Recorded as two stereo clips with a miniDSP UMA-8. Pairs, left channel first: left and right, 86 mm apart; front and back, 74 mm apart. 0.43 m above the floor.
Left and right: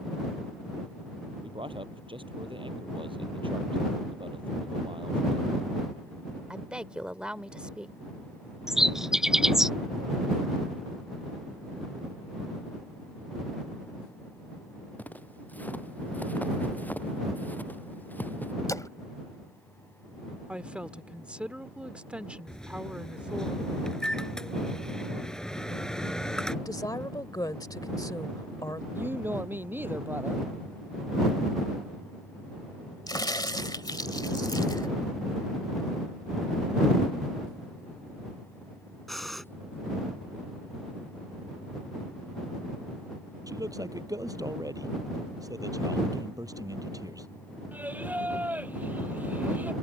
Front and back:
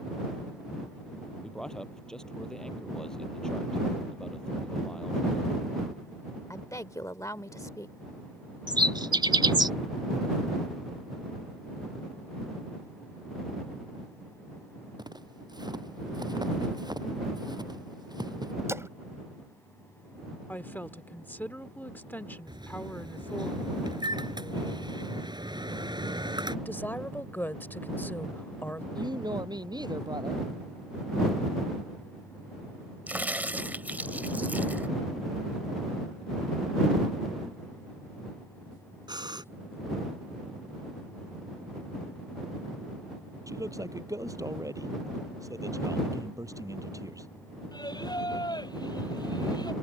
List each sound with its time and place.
1.4 s a man speaking: 80° right
6.5 s a woman speaking: 15° right
8.7 s a bird: 175° right
15.0 s footsteps: 160° left
18.7 s a splash: 135° left
20.5 s a woman speaking: 30° right
22.5 s a microwave: 170° left
26.6 s a woman speaking: 60° left
28.9 s a woman speaking: 160° right
33.1 s a crack: 115° left
39.1 s breathing: 175° left
43.5 s a man speaking: 140° right
47.7 s singing: 20° right